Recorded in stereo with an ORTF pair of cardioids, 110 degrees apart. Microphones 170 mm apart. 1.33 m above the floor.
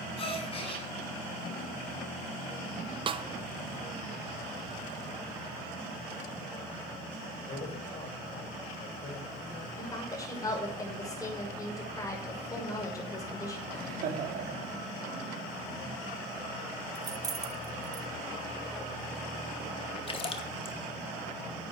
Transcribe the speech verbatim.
She felt within the sting of being deprived of full knowledge of his condition.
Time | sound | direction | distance
0.2 | a gasp | 35° left | 8 m
3.1 | a snare drum | 30° right | 0.7 m
7.5 | a man speaking | 50° left | 6 m
9.8 | a woman speaking | 20° left | 6 m
13.7 | laughter | 60° right | 3.5 m
16.9 | keys jangling | 20° right | 0.6 m
20.1 | a splash | 30° left | 2 m